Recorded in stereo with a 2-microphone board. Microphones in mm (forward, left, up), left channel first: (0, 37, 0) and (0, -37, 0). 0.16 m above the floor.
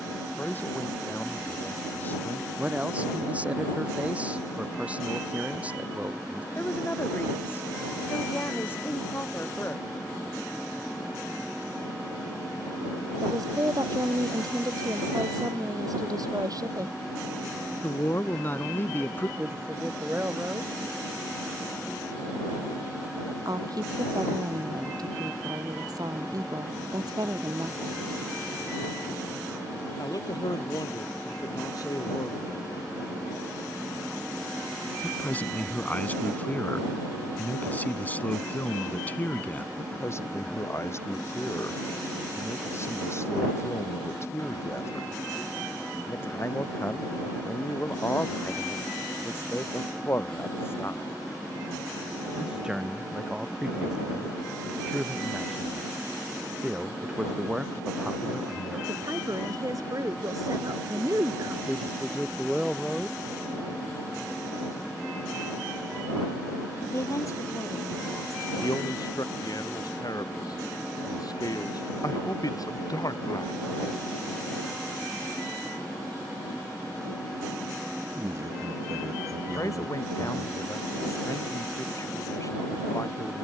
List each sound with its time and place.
0.4 s a man speaking: 25° left (ahead or behind)
2.6 s a man speaking: 15° right (ahead or behind)
6.5 s a woman speaking: 25° left (ahead or behind)
13.2 s a woman speaking: 60° right (ahead or behind)
17.8 s a man speaking: 30° left (ahead or behind)
19.4 s a man speaking: 30° right (ahead or behind)
23.4 s a woman speaking: 65° right (ahead or behind)
30.0 s a man speaking: 60° left (ahead or behind)
35.0 s a man speaking: 25° left (ahead or behind)
39.8 s a man speaking: 35° left (ahead or behind)
46.0 s a man speaking: 30° left (ahead or behind)
52.4 s a man speaking: 10° right (ahead or behind)
58.9 s a woman speaking: 55° right (ahead or behind)
61.7 s a man speaking: 5° right (ahead or behind)
66.9 s a woman speaking: 50° left (ahead or behind)
68.6 s a man speaking: 60° left (ahead or behind)
72.0 s a man speaking: 60° left (ahead or behind)
78.2 s a man speaking: 45° right (ahead or behind)
79.5 s a man speaking: 50° left (ahead or behind)